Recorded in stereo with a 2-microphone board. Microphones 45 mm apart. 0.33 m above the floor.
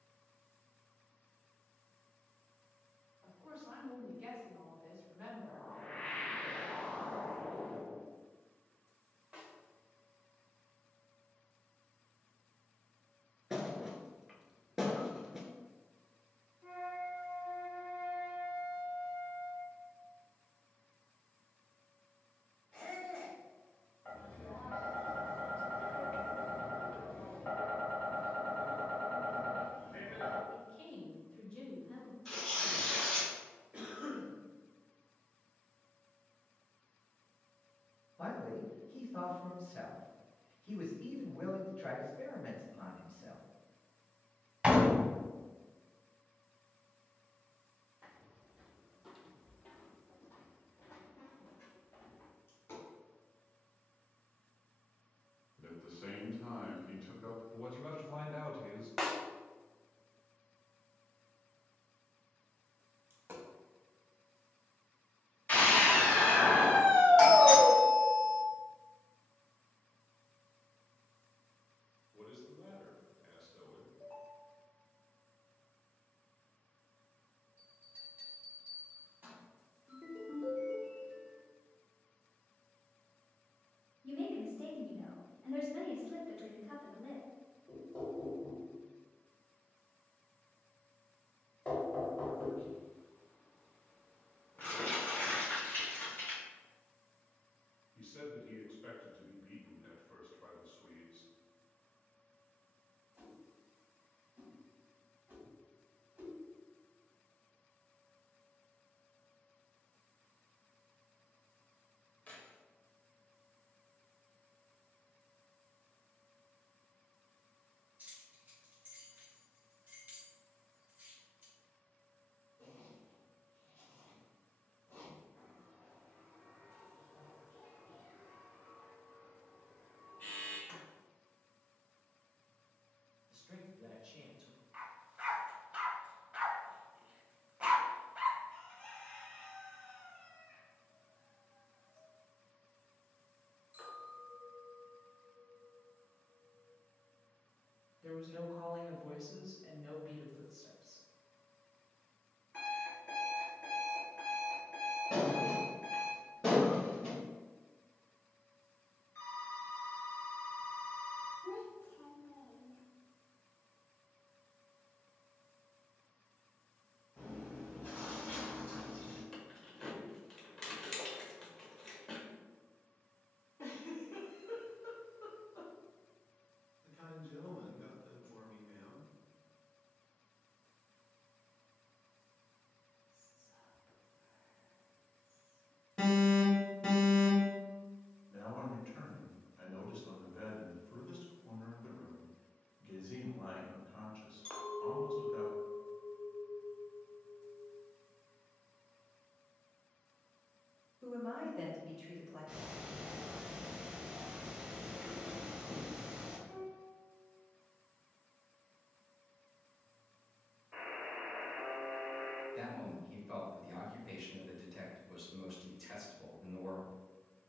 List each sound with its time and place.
3.2 s a woman speaking: 30° right (ahead or behind), 1.6 m
5.4 s a whoosh: 30° left (ahead or behind), 0.5 m
9.3 s a snare drum: 30° right (ahead or behind), 1.7 m
13.5 s a thud: 5° right (ahead or behind), 0.6 m
16.6 s a flute: 30° right (ahead or behind), 0.7 m
22.7 s a squeak: 20° left (ahead or behind), 2.0 m
24.1 s tapping: 30° left (ahead or behind), 0.9 m
30.5 s a woman speaking: 20° left (ahead or behind), 1.0 m
32.2 s tearing paper: 10° left (ahead or behind), 1.9 m
33.7 s a cough: 40° right (ahead or behind), 1.4 m
38.2 s a man speaking: 30° left (ahead or behind), 1.1 m
44.6 s a door slam: 30° right (ahead or behind), 1.3 m
48.0 s footsteps: 30° right (ahead or behind), 0.9 m; by 52.3 s 70° left (ahead or behind), 1.5 m
52.5 s a dropped coin: 70° left (ahead or behind), 1.2 m
55.6 s a man speaking: 10° left (ahead or behind), 1.3 m
57.5 s a man speaking: 25° left (ahead or behind), 1.2 m
59.0 s a snare drum: 5° left (ahead or behind), 0.7 m
63.1 s a dropped coin: 60° right (ahead or behind), 0.6 m
65.5 s a scream: 35° left (ahead or behind), 1.9 m
67.2 s a doorbell: 15° left (ahead or behind), 1.3 m
72.1 s a man speaking: centre (ahead or behind), 0.9 m
74.0 s a ringtone: 40° left (ahead or behind), 0.7 m
77.6 s a bell: 45° right (ahead or behind), 1.0 m
79.9 s a ringtone: 30° right (ahead or behind), 1.6 m
84.0 s a woman speaking: 10° right (ahead or behind), 1.6 m
87.7 s knocking: 20° left (ahead or behind), 0.9 m
92.6 s crumpling: 50° left (ahead or behind), 1.3 m
98.0 s a man speaking: 25° left (ahead or behind), 1.5 m
103.2 s a whoosh: 40° right (ahead or behind), 1.8 m
112.3 s keys jangling: 35° left (ahead or behind), 0.6 m
118.0 s keys jangling: 40° right (ahead or behind), 1.1 m
122.6 s a zipper: 60° left (ahead or behind), 1.4 m
125.3 s a bell: 45° left (ahead or behind), 1.8 m
130.7 s chopping: 25° left (ahead or behind), 1.7 m
133.3 s a man speaking: 20° right (ahead or behind), 0.9 m
134.7 s a dog barking: 25° right (ahead or behind), 0.5 m
138.5 s a bird: 20° left (ahead or behind), 0.7 m
143.7 s a clink: 35° right (ahead or behind), 1.8 m
148.0 s a woman speaking: centre (ahead or behind), 1.5 m
152.5 s an alarm clock: 25° left (ahead or behind), 1.6 m
155.1 s a thud: 15° left (ahead or behind), 2.0 m
159.2 s a phone ringing: 60° left (ahead or behind), 0.8 m
161.4 s a child speaking: 50° left (ahead or behind), 0.7 m
167.2 s chewing: 50° left (ahead or behind), 2.0 m
169.3 s keys jangling: 10° left (ahead or behind), 0.7 m
173.6 s a giggle: 80° left, 0.9 m
176.8 s a man speaking: 35° left (ahead or behind), 1.8 m
183.1 s whispering: 10° right (ahead or behind), 1.7 m
186.0 s an alarm: 15° left (ahead or behind), 1.1 m
188.3 s a man speaking: 20° left (ahead or behind), 0.9 m
194.4 s a clink: 20° left (ahead or behind), 0.5 m
201.0 s a woman speaking: 10° right (ahead or behind), 1.2 m
202.5 s ticking: 20° right (ahead or behind), 0.6 m
206.5 s a piano: 20° right (ahead or behind), 1.0 m
210.7 s a buzzer: 20° right (ahead or behind), 1.5 m
212.5 s a man speaking: 5° right (ahead or behind), 1.0 m